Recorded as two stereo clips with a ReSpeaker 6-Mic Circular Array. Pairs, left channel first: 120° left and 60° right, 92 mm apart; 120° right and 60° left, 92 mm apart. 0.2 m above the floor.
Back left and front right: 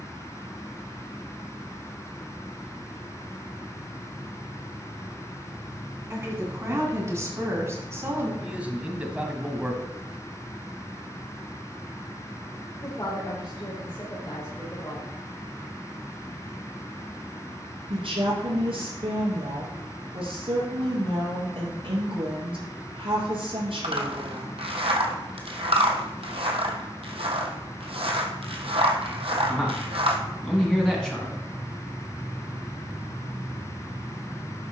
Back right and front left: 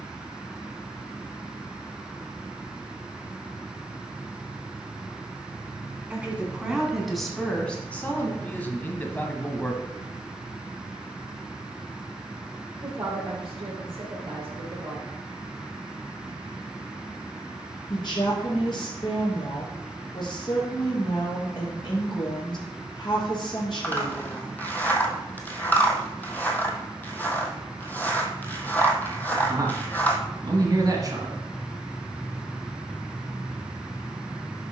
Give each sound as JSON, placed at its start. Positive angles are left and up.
{"t": 6.1, "sound": "a woman speaking", "azimuth_deg": -10, "distance_m": 2.0}
{"t": 8.4, "sound": "a man speaking", "azimuth_deg": -105, "distance_m": 1.0}
{"t": 12.8, "sound": "a woman speaking", "azimuth_deg": 80, "distance_m": 4.0}
{"t": 17.9, "sound": "a woman speaking", "azimuth_deg": -80, "distance_m": 3.0}
{"t": 23.8, "sound": "a zipper", "azimuth_deg": -45, "distance_m": 1.1}
{"t": 29.5, "sound": "a man speaking", "azimuth_deg": 40, "distance_m": 1.6}